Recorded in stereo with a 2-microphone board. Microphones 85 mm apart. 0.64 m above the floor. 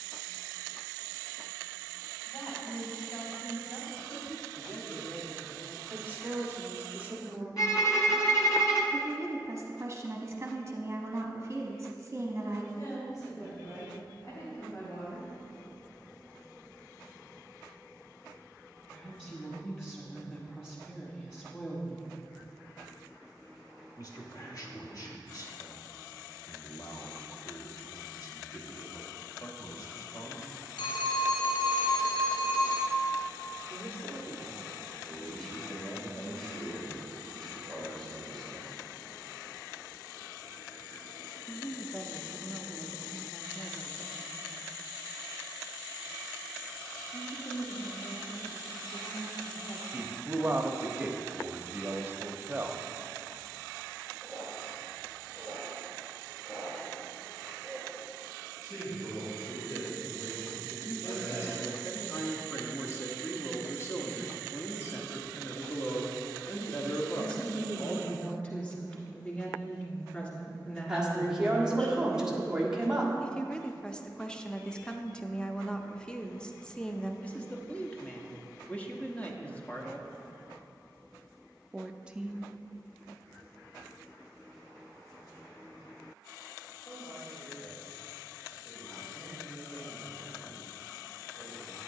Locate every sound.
2.2 s a woman speaking: 65° left (ahead or behind), 3 m
4.5 s a man speaking: 40° left (ahead or behind), 1.2 m
5.9 s a woman speaking: 25° right (ahead or behind), 1.3 m
7.6 s a violin: 50° left (ahead or behind), 1.6 m
8.9 s a woman speaking: 35° right (ahead or behind), 0.9 m
12.7 s a woman speaking: 40° left (ahead or behind), 3.5 m
18.9 s a woman speaking: 20° left (ahead or behind), 1.4 m
24.0 s a man speaking: 45° left (ahead or behind), 1.3 m
30.8 s a phone ringing: 70° left (ahead or behind), 1.1 m
33.7 s a man speaking: 25° right (ahead or behind), 1.5 m
35.0 s a man speaking: 5° left (ahead or behind), 3 m
41.5 s a woman speaking: 15° left (ahead or behind), 0.6 m
47.1 s a woman speaking: 55° left (ahead or behind), 1.5 m
49.9 s a man speaking: 25° right (ahead or behind), 0.7 m
54.2 s a squeak: 10° left (ahead or behind), 3.5 m
58.6 s a man speaking: 40° left (ahead or behind), 3.5 m
60.6 s a man speaking: 35° left (ahead or behind), 1.1 m
67.1 s a woman speaking: 20° left (ahead or behind), 1.7 m
70.9 s a woman speaking: 10° right (ahead or behind), 1.7 m
73.2 s a woman speaking: 10° left (ahead or behind), 0.6 m
77.2 s a man speaking: 15° left (ahead or behind), 0.8 m
81.7 s a woman speaking: 15° right (ahead or behind), 0.5 m
86.8 s a man speaking: 60° left (ahead or behind), 3.5 m